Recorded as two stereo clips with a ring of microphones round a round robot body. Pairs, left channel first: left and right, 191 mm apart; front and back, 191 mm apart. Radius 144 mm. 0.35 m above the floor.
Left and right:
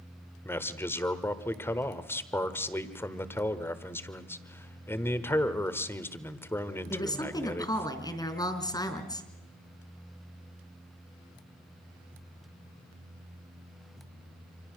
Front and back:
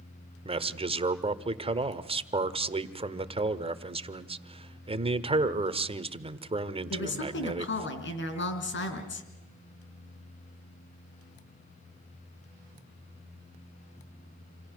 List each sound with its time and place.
0.5 s a man speaking: 155° left, 1.4 m
6.9 s a woman speaking: 20° left, 4 m